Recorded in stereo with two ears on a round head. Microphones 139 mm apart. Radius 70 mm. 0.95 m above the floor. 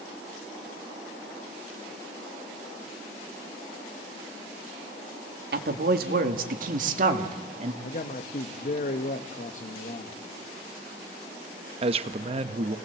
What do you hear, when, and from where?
5.5 s a man speaking: 70° right (ahead or behind), 2 m; by 7.7 s 45° right (ahead or behind), 2.5 m
7.8 s a man speaking: 50° left (ahead or behind), 1.3 m
11.8 s a man speaking: 40° right (ahead or behind), 1.0 m